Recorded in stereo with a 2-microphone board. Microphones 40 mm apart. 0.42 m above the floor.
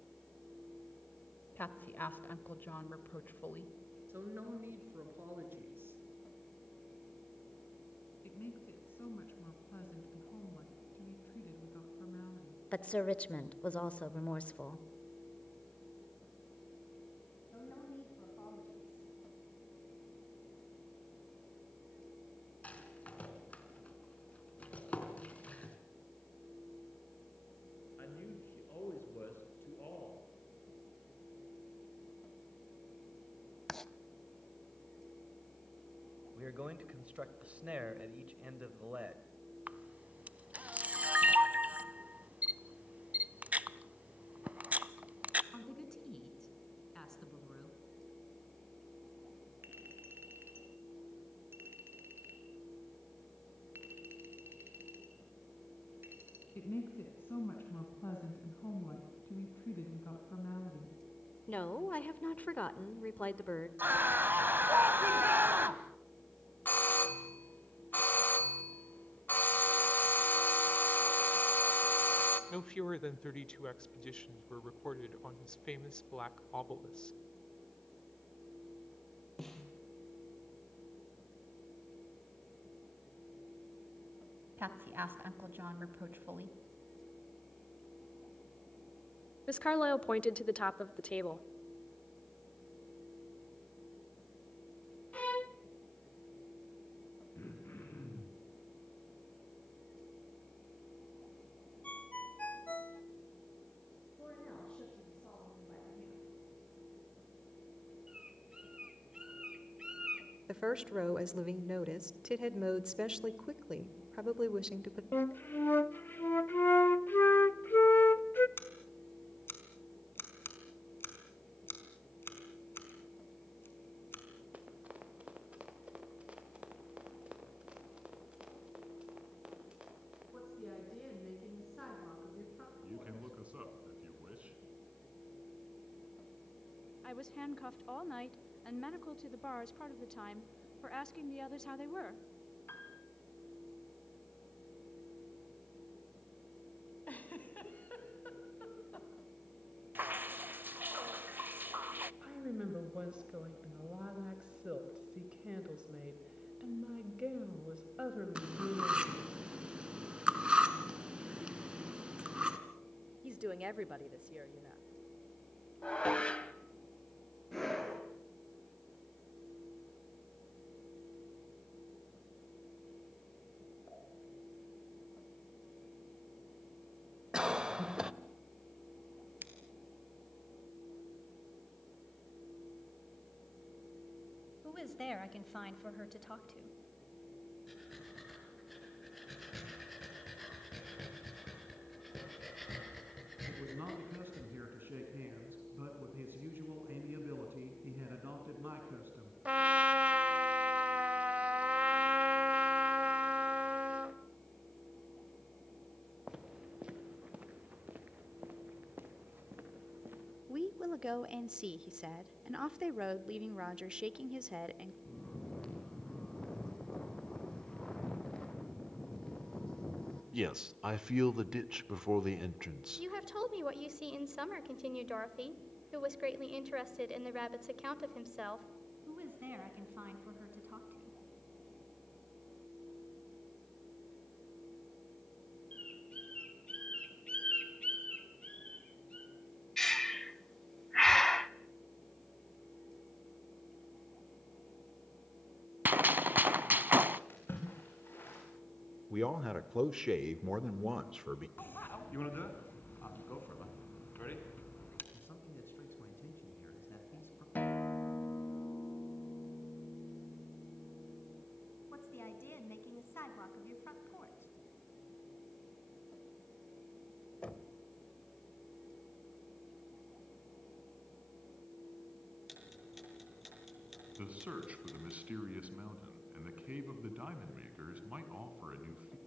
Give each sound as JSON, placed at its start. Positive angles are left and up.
{"t": 1.6, "sound": "a woman speaking", "side_deg": 50, "distance_m": 1.7}
{"t": 4.1, "sound": "a woman speaking", "side_deg": -65, "distance_m": 6.0}
{"t": 8.2, "sound": "a woman speaking", "side_deg": 65, "distance_m": 3.5}
{"t": 12.7, "sound": "a woman speaking", "side_deg": 30, "distance_m": 1.6}
{"t": 17.5, "sound": "a woman speaking", "side_deg": 55, "distance_m": 4.5}
{"t": 22.6, "sound": "a rattle", "side_deg": 35, "distance_m": 4.0}
{"t": 28.0, "sound": "a man speaking", "side_deg": 65, "distance_m": 6.0}
{"t": 33.7, "sound": "writing", "side_deg": 10, "distance_m": 0.7}
{"t": 36.4, "sound": "a man speaking", "side_deg": -35, "distance_m": 2.0}
{"t": 39.7, "sound": "a camera shutter", "side_deg": -40, "distance_m": 0.8}
{"t": 45.5, "sound": "a woman speaking", "side_deg": 10, "distance_m": 4.0}
{"t": 49.6, "sound": "a clink", "side_deg": -75, "distance_m": 4.0}
{"t": 56.5, "sound": "a woman speaking", "side_deg": 70, "distance_m": 3.5}
{"t": 61.5, "sound": "a woman speaking", "side_deg": 40, "distance_m": 1.3}
{"t": 63.8, "sound": "a scream", "side_deg": -60, "distance_m": 2.0}
{"t": 66.7, "sound": "a doorbell", "side_deg": 55, "distance_m": 1.9}
{"t": 72.5, "sound": "a woman speaking", "side_deg": 20, "distance_m": 0.9}
{"t": 79.4, "sound": "a snare drum", "side_deg": 10, "distance_m": 4.5}
{"t": 84.6, "sound": "a woman speaking", "side_deg": -60, "distance_m": 3.0}
{"t": 89.5, "sound": "a woman speaking", "side_deg": 30, "distance_m": 0.8}
{"t": 95.1, "sound": "a violin", "side_deg": 35, "distance_m": 0.9}
{"t": 97.3, "sound": "throat clearing", "side_deg": 80, "distance_m": 9.5}
{"t": 101.8, "sound": "a ringtone", "side_deg": 40, "distance_m": 1.6}
{"t": 104.2, "sound": "a woman speaking", "side_deg": 25, "distance_m": 7.0}
{"t": 108.1, "sound": "a bird", "side_deg": -20, "distance_m": 2.0}
{"t": 110.5, "sound": "a woman speaking", "side_deg": -20, "distance_m": 1.5}
{"t": 115.1, "sound": "a flute", "side_deg": 60, "distance_m": 0.6}
{"t": 118.6, "sound": "scissors", "side_deg": 75, "distance_m": 5.0}
{"t": 124.5, "sound": "running footsteps", "side_deg": -40, "distance_m": 3.0}
{"t": 130.3, "sound": "a woman speaking", "side_deg": 0, "distance_m": 6.0}
{"t": 132.8, "sound": "a man speaking", "side_deg": -30, "distance_m": 4.5}
{"t": 137.0, "sound": "a woman speaking", "side_deg": 15, "distance_m": 0.7}
{"t": 142.7, "sound": "a piano", "side_deg": 70, "distance_m": 4.0}
{"t": 147.1, "sound": "a giggle", "side_deg": 40, "distance_m": 3.0}
{"t": 149.9, "sound": "dripping", "side_deg": -60, "distance_m": 0.5}
{"t": 152.2, "sound": "a woman speaking", "side_deg": -25, "distance_m": 2.5}
{"t": 158.3, "sound": "cutlery clinking", "side_deg": -25, "distance_m": 3.0}
{"t": 163.2, "sound": "a woman speaking", "side_deg": -30, "distance_m": 0.9}
{"t": 165.8, "sound": "dishes clattering", "side_deg": 30, "distance_m": 1.5}
{"t": 167.5, "sound": "a scream", "side_deg": 5, "distance_m": 6.5}
{"t": 173.9, "sound": "a pop", "side_deg": 65, "distance_m": 5.5}
{"t": 177.3, "sound": "a cough", "side_deg": -20, "distance_m": 1.5}
{"t": 179.4, "sound": "scissors", "side_deg": -60, "distance_m": 3.0}
{"t": 184.6, "sound": "a woman speaking", "side_deg": 5, "distance_m": 2.0}
{"t": 187.7, "sound": "breathing", "side_deg": 0, "distance_m": 9.0}
{"t": 193.5, "sound": "a man speaking", "side_deg": -60, "distance_m": 4.5}
{"t": 199.4, "sound": "a trumpet", "side_deg": -35, "distance_m": 1.3}
{"t": 206.3, "sound": "footsteps", "side_deg": -15, "distance_m": 3.0}
{"t": 210.5, "sound": "a woman speaking", "side_deg": -25, "distance_m": 0.8}
{"t": 215.1, "sound": "snoring", "side_deg": 20, "distance_m": 3.5}
{"t": 220.3, "sound": "a man speaking", "side_deg": -20, "distance_m": 0.9}
{"t": 223.0, "sound": "a woman speaking", "side_deg": -15, "distance_m": 1.4}
{"t": 229.1, "sound": "a woman speaking", "side_deg": -55, "distance_m": 4.5}
{"t": 235.7, "sound": "a bird", "side_deg": 30, "distance_m": 3.0}
{"t": 239.8, "sound": "breathing", "side_deg": 10, "distance_m": 0.7}
{"t": 245.8, "sound": "a gunshot", "side_deg": -50, "distance_m": 0.8}
{"t": 247.3, "sound": "a splash", "side_deg": 70, "distance_m": 8.0}
{"t": 249.1, "sound": "a man speaking", "side_deg": -15, "distance_m": 1.1}
{"t": 251.6, "sound": "a bicycle bell", "side_deg": 55, "distance_m": 3.0}
{"t": 255.1, "sound": "a man speaking", "side_deg": 75, "distance_m": 5.5}
{"t": 257.6, "sound": "a guitar", "side_deg": 50, "distance_m": 0.7}
{"t": 261.9, "sound": "a woman speaking", "side_deg": 75, "distance_m": 4.0}
{"t": 267.4, "sound": "knocking", "side_deg": 30, "distance_m": 1.8}
{"t": 272.5, "sound": "ticking", "side_deg": -5, "distance_m": 8.5}
{"t": 274.2, "sound": "a man speaking", "side_deg": -35, "distance_m": 4.0}